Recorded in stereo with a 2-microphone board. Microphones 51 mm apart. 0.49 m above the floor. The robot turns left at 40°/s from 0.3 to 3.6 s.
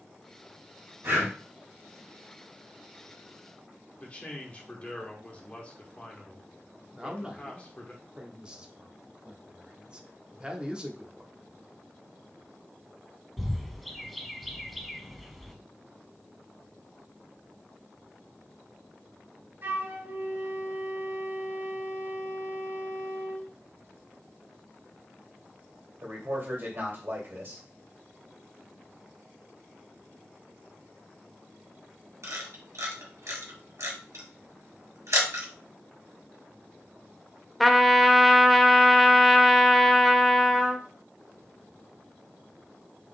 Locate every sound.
1.0 s breathing: 60° right (ahead or behind), 2.5 m; by 1.3 s 55° right (ahead or behind), 2.5 m
4.0 s a man speaking: 25° left (ahead or behind), 1.3 m
6.9 s a man speaking: 20° right (ahead or behind), 0.7 m
13.4 s a bird: centre (ahead or behind), 0.6 m
19.6 s a flute: 50° right (ahead or behind), 2.5 m
26.0 s a man speaking: 50° right (ahead or behind), 2.5 m
32.2 s a camera shutter: 85° right, 1.9 m
37.6 s a trumpet: centre (ahead or behind), 0.5 m